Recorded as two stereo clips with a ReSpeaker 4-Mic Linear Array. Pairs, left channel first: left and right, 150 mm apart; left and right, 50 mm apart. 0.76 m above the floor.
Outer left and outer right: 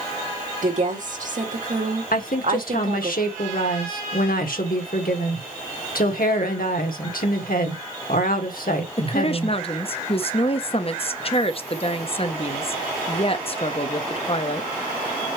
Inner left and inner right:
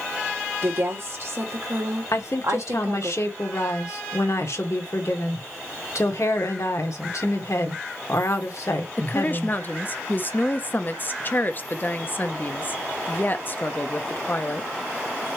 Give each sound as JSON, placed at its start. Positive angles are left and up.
{"t": 0.6, "sound": "a woman speaking", "side_deg": -60, "distance_m": 1.9}
{"t": 2.1, "sound": "a woman speaking", "side_deg": 75, "distance_m": 1.9}
{"t": 9.0, "sound": "a woman speaking", "side_deg": 40, "distance_m": 0.8}